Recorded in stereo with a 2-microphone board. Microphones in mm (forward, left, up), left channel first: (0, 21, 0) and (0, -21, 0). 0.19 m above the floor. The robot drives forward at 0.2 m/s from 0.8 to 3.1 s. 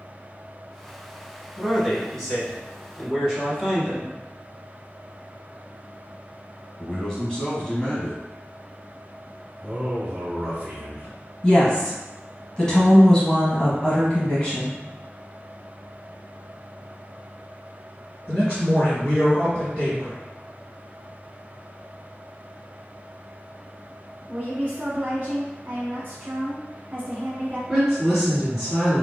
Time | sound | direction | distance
1.6 | a man speaking | 5° left (ahead or behind) | 1.5 m
6.8 | a man speaking | 15° left (ahead or behind) | 1.0 m
9.6 | a man speaking | 25° right (ahead or behind) | 1.1 m
11.4 | a woman speaking | 20° left (ahead or behind) | 1.0 m
18.3 | a man speaking | 15° left (ahead or behind) | 1.5 m
24.3 | a woman speaking | 45° right (ahead or behind) | 1.5 m
27.7 | a woman speaking | 10° left (ahead or behind) | 1.5 m